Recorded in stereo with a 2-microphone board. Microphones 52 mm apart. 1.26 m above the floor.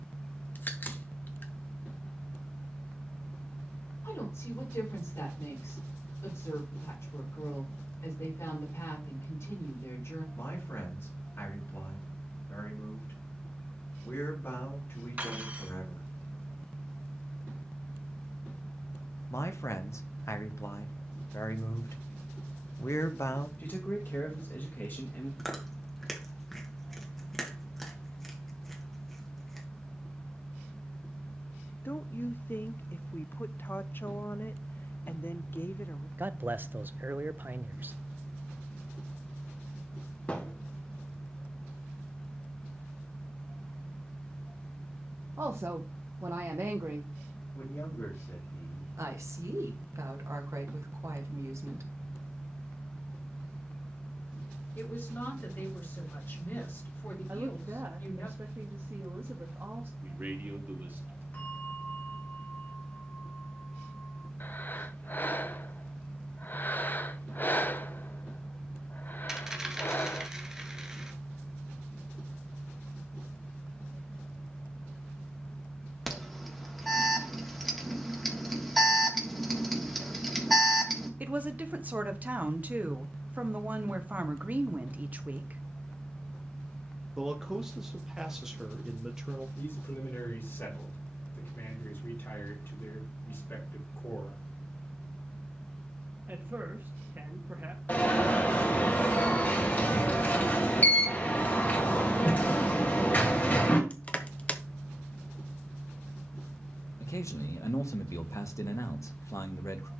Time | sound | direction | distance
0.6 | a crack | 40° left (ahead or behind) | 1.1 m
4.0 | a woman speaking | 65° left (ahead or behind) | 5.5 m
10.3 | a man speaking | 55° left (ahead or behind) | 5 m
15.2 | cutlery clinking | 35° right (ahead or behind) | 3.5 m
19.3 | a man speaking | 70° left (ahead or behind) | 0.9 m
23.6 | a man speaking | 40° left (ahead or behind) | 1.5 m
25.4 | chewing | 5° left (ahead or behind) | 1.5 m
31.9 | a woman speaking | 45° left (ahead or behind) | 0.5 m
36.2 | a man speaking | 45° right (ahead or behind) | 0.5 m
40.3 | a thud | 30° left (ahead or behind) | 1.9 m
45.4 | a woman speaking | 65° right (ahead or behind) | 0.8 m
47.5 | a man speaking | 60° left (ahead or behind) | 4 m
49.0 | a woman speaking | 80° right | 1.8 m
54.8 | a woman speaking | 45° left (ahead or behind) | 3 m
57.3 | a woman speaking | 55° right (ahead or behind) | 1.6 m
60.0 | a man speaking | 40° right (ahead or behind) | 2.0 m
61.3 | a bell | 45° left (ahead or behind) | 1.7 m
64.4 | breathing | 40° left (ahead or behind) | 0.5 m
69.3 | a dropped coin | 10° right (ahead or behind) | 1.4 m
76.1 | an alarm | centre (ahead or behind) | 1.5 m
81.2 | a woman speaking | 35° right (ahead or behind) | 1.0 m
87.2 | a man speaking | 10° right (ahead or behind) | 0.8 m
89.6 | a man speaking | 50° left (ahead or behind) | 4 m
96.3 | a man speaking | 40° right (ahead or behind) | 2.0 m
97.9 | an alarm | 35° left (ahead or behind) | 1.9 m
103.9 | crushing | 30° left (ahead or behind) | 0.8 m
107.0 | a man speaking | 80° left | 1.2 m